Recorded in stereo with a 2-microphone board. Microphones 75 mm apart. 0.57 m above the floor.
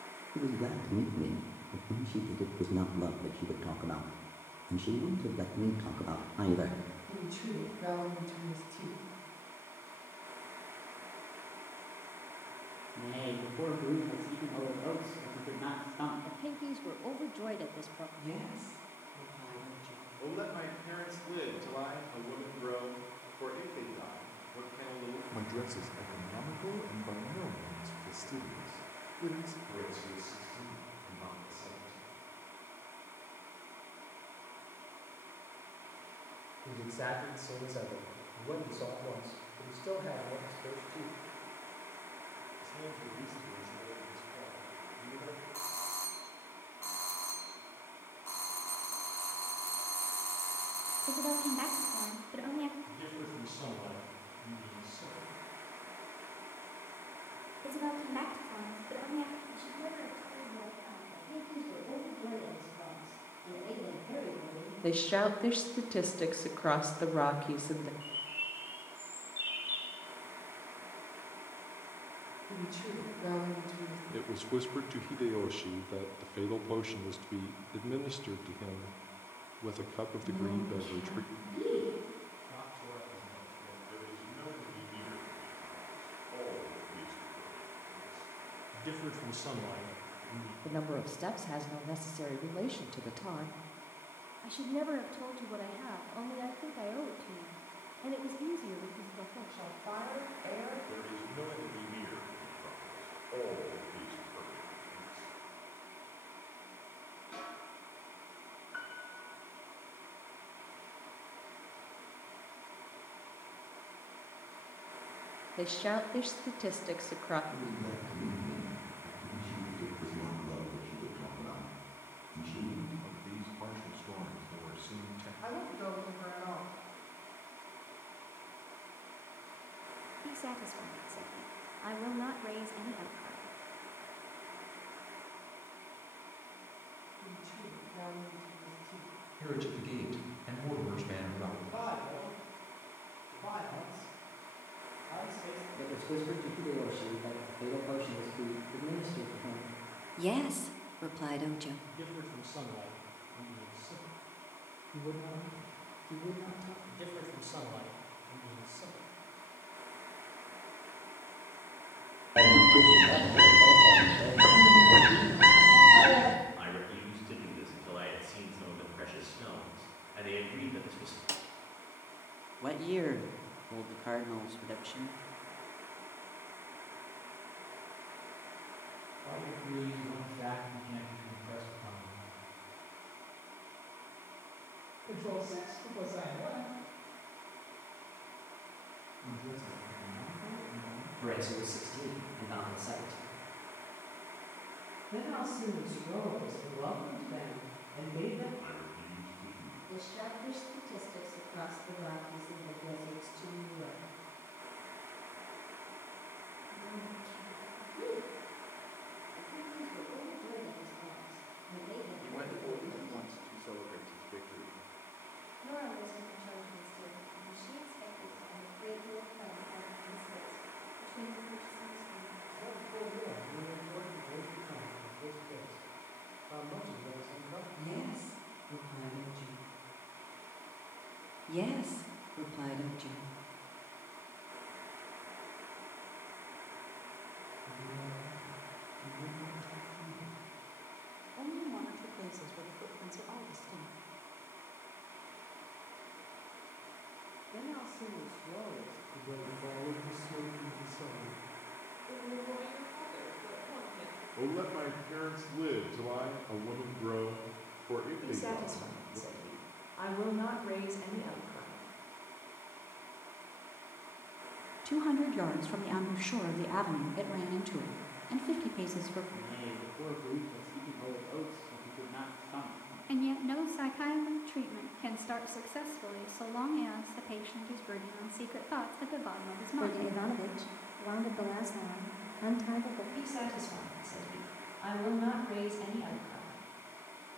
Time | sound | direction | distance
0.3 | a man speaking | 35° right (ahead or behind) | 0.8 m
7.1 | a woman speaking | 40° right (ahead or behind) | 3 m
12.9 | a man speaking | 25° left (ahead or behind) | 1.4 m
16.2 | a woman speaking | 10° left (ahead or behind) | 0.8 m
18.2 | a woman speaking | 10° right (ahead or behind) | 3.5 m
20.2 | a man speaking | 50° left (ahead or behind) | 1.8 m
25.3 | a man speaking | 40° left (ahead or behind) | 1.1 m
29.6 | a man speaking | 30° right (ahead or behind) | 5 m
36.6 | a man speaking | 40° left (ahead or behind) | 2 m
42.6 | a man speaking | centre (ahead or behind) | 3 m
45.5 | a doorbell | 35° left (ahead or behind) | 1.3 m
51.1 | a woman speaking | 15° right (ahead or behind) | 1.2 m
52.9 | a man speaking | 60° left (ahead or behind) | 5 m
57.6 | a woman speaking | 40° right (ahead or behind) | 1.7 m
59.5 | a woman speaking | 25° right (ahead or behind) | 3 m
61.1 | a woman speaking | 50° left (ahead or behind) | 4 m
64.8 | a woman speaking | 20° left (ahead or behind) | 0.8 m
68.0 | a bird | 30° right (ahead or behind) | 0.8 m
72.5 | a woman speaking | 60° left (ahead or behind) | 2.5 m
74.1 | a man speaking | 5° right (ahead or behind) | 0.7 m
80.2 | a woman speaking | 15° left (ahead or behind) | 5 m
82.5 | a man speaking | 20° right (ahead or behind) | 4.5 m
83.9 | a man speaking | centre (ahead or behind) | 3 m
88.7 | a man speaking | 40° right (ahead or behind) | 1.2 m
90.6 | a woman speaking | 10° left (ahead or behind) | 0.8 m
94.4 | a woman speaking | 20° right (ahead or behind) | 1.0 m
99.5 | a woman speaking | 75° right (ahead or behind) | 3 m
100.9 | a man speaking | 20° left (ahead or behind) | 2 m
107.3 | a snare drum | 20° left (ahead or behind) | 5.5 m
108.7 | a piano | 10° right (ahead or behind) | 1.5 m
115.6 | a woman speaking | 15° left (ahead or behind) | 0.7 m
117.5 | a man speaking | 25° left (ahead or behind) | 5.5 m
123.0 | a man speaking | 25° right (ahead or behind) | 1.5 m
125.4 | a woman speaking | 35° left (ahead or behind) | 3.5 m
130.2 | a woman speaking | 25° right (ahead or behind) | 0.7 m
137.2 | a woman speaking | 45° left (ahead or behind) | 4 m
139.4 | a man speaking | centre (ahead or behind) | 3 m
141.6 | a man speaking | 65° left (ahead or behind) | 4.5 m
145.8 | a man speaking | 30° left (ahead or behind) | 1.3 m
150.2 | a woman speaking | centre (ahead or behind) | 0.9 m
151.9 | a man speaking | 30° right (ahead or behind) | 1.4 m
154.9 | a man speaking | 50° left (ahead or behind) | 1.1 m
156.9 | a man speaking | 35° right (ahead or behind) | 2.0 m
162.4 | a scream | 30° right (ahead or behind) | 1.1 m
166.6 | a man speaking | 5° right (ahead or behind) | 5 m
171.3 | a snare drum | 35° right (ahead or behind) | 0.5 m
172.6 | a man speaking | centre (ahead or behind) | 0.8 m
179.2 | a man speaking | 60° right (ahead or behind) | 3.5 m
185.1 | a woman speaking | 40° right (ahead or behind) | 2.5 m
189.2 | a man speaking | 40° right (ahead or behind) | 5 m
191.2 | a man speaking | 20° right (ahead or behind) | 5 m
195.1 | a woman speaking | 50° right (ahead or behind) | 4 m
198.6 | a man speaking | 80° left | 5 m
199.9 | a woman speaking | 60° left (ahead or behind) | 6.5 m
206.7 | a woman speaking | 70° left (ahead or behind) | 2.5 m
209.3 | a woman speaking | 75° left (ahead or behind) | 6 m
212.2 | a man speaking | 20° left (ahead or behind) | 1.2 m
215.6 | a woman speaking | 25° left (ahead or behind) | 3 m
222.6 | a man speaking | 40° right (ahead or behind) | 2.0 m
227.8 | a woman speaking | 65° left (ahead or behind) | 4.5 m
231.5 | a woman speaking | 10° right (ahead or behind) | 1.1 m
237.7 | a man speaking | 10° right (ahead or behind) | 3 m
241.3 | a woman speaking | 55° right (ahead or behind) | 1.4 m
247.5 | a woman speaking | 35° left (ahead or behind) | 1.0 m
249.1 | a woman speaking | 40° left (ahead or behind) | 2 m
252.1 | a woman speaking | 10° right (ahead or behind) | 1.7 m
254.4 | a man speaking | 45° right (ahead or behind) | 1.0 m
258.2 | a woman speaking | 35° left (ahead or behind) | 1.9 m
264.9 | a woman speaking | 10° left (ahead or behind) | 1.0 m
269.3 | a man speaking | 25° left (ahead or behind) | 1.2 m
273.1 | a woman speaking | 20° left (ahead or behind) | 0.8 m
279.8 | a woman speaking | 50° left (ahead or behind) | 1.1 m
283.1 | a woman speaking | 15° left (ahead or behind) | 4 m